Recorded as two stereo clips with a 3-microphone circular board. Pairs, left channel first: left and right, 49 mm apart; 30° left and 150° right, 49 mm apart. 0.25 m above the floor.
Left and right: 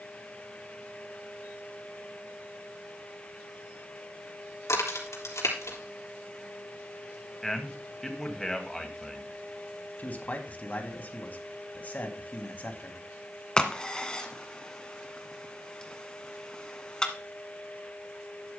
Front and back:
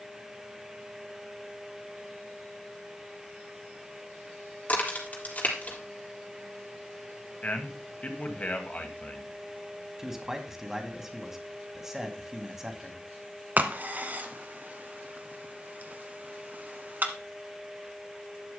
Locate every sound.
4.7 s a crack: 85° left, 3.5 m
7.4 s a man speaking: 10° left, 1.7 m
10.0 s a man speaking: 135° left, 2 m
13.6 s a crack: 165° left, 1.5 m